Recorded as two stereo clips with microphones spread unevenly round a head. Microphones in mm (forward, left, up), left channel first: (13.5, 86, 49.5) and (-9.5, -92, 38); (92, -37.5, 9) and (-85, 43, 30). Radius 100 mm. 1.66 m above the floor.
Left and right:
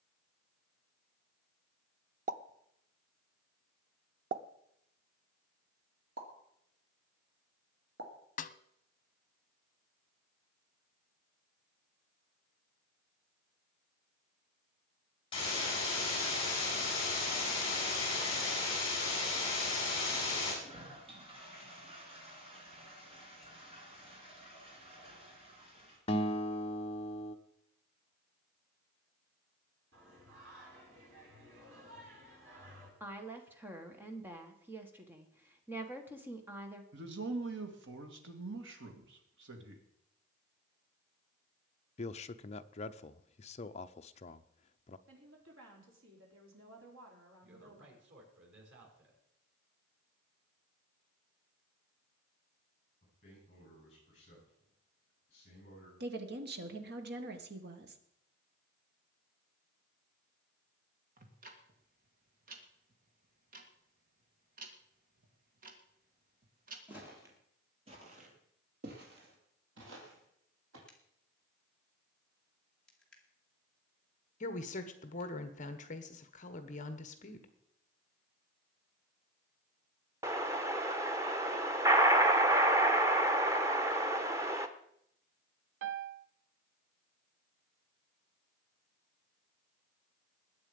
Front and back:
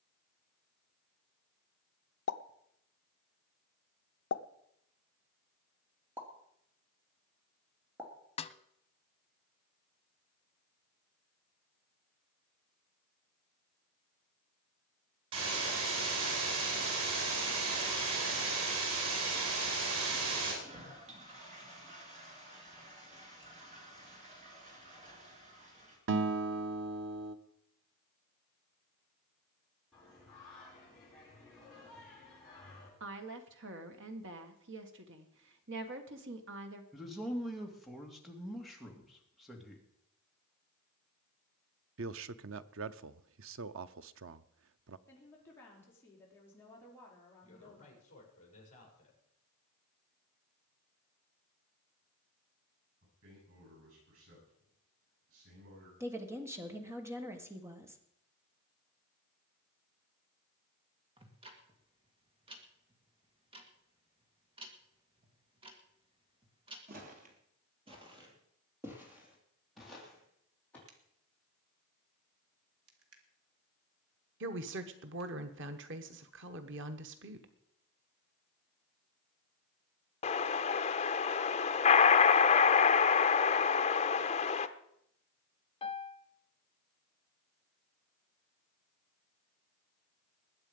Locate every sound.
2.3 s a pop: 50° right, 0.7 m
6.2 s a pop: 130° right, 2.5 m
8.4 s a snare drum: 35° left, 0.6 m
15.3 s a hiss: 145° left, 6 m
20.6 s a toilet flushing: 155° right, 3.5 m
26.1 s a guitar: 140° left, 0.8 m
29.9 s singing: 110° right, 8.5 m
33.0 s a woman speaking: 175° right, 1.8 m
36.9 s a man speaking: 115° right, 2.5 m
42.0 s a man speaking: 135° left, 0.6 m
45.1 s a woman speaking: 105° right, 4.5 m
47.4 s a man speaking: 80° right, 6.5 m
53.0 s a man speaking: 135° left, 9.5 m
56.0 s a woman speaking: 125° right, 1.6 m
61.2 s ticking: 140° right, 2 m
66.9 s footsteps: straight behind, 2.5 m; by 70.8 s 110° right, 4.5 m
70.9 s a crack: 170° left, 2.5 m
74.4 s a woman speaking: 130° left, 1.1 m
80.2 s an explosion: 35° right, 0.7 m
85.8 s a piano: 90° right, 0.6 m